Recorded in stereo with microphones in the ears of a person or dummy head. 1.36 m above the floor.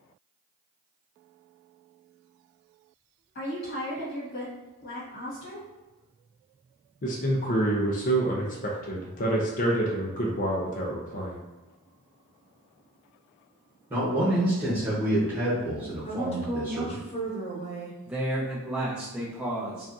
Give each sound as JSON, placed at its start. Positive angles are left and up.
{"t": 3.4, "sound": "a woman speaking", "side_deg": 50, "distance_m": 1.9}
{"t": 7.0, "sound": "a man speaking", "side_deg": 40, "distance_m": 0.6}
{"t": 13.9, "sound": "a man speaking", "side_deg": -10, "distance_m": 1.1}
{"t": 16.1, "sound": "a woman speaking", "side_deg": 30, "distance_m": 1.5}
{"t": 18.1, "sound": "a man speaking", "side_deg": -5, "distance_m": 1.0}